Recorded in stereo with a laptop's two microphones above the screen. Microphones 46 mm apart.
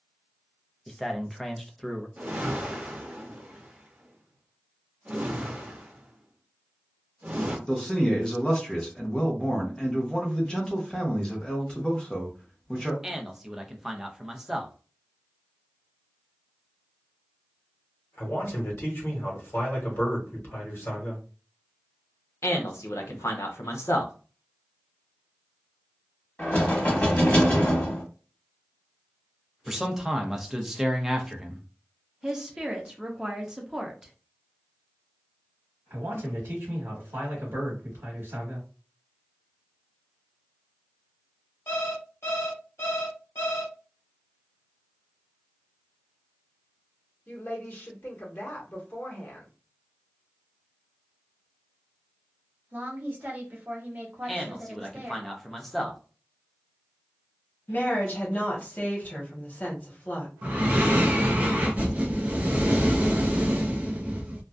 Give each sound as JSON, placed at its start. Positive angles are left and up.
{"t": 0.9, "sound": "a man speaking", "side_deg": 5, "distance_m": 0.7}
{"t": 2.2, "sound": "a whoosh", "side_deg": -30, "distance_m": 0.7}
{"t": 7.7, "sound": "a man speaking", "side_deg": 20, "distance_m": 1.0}
{"t": 13.0, "sound": "a man speaking", "side_deg": -5, "distance_m": 0.7}
{"t": 18.2, "sound": "a man speaking", "side_deg": 55, "distance_m": 1.3}
{"t": 22.4, "sound": "a man speaking", "side_deg": 80, "distance_m": 0.6}
{"t": 26.4, "sound": "knocking", "side_deg": 35, "distance_m": 1.4}
{"t": 29.7, "sound": "a man speaking", "side_deg": -5, "distance_m": 0.8}
{"t": 32.2, "sound": "a woman speaking", "side_deg": -10, "distance_m": 0.5}
{"t": 35.9, "sound": "a man speaking", "side_deg": -65, "distance_m": 1.2}
{"t": 41.7, "sound": "an alarm clock", "side_deg": 60, "distance_m": 1.3}
{"t": 47.3, "sound": "a woman speaking", "side_deg": 45, "distance_m": 1.3}
{"t": 52.7, "sound": "a woman speaking", "side_deg": -45, "distance_m": 0.9}
{"t": 54.3, "sound": "a man speaking", "side_deg": 5, "distance_m": 0.5}
{"t": 57.7, "sound": "a woman speaking", "side_deg": 40, "distance_m": 0.9}
{"t": 60.4, "sound": "breathing", "side_deg": -30, "distance_m": 0.6}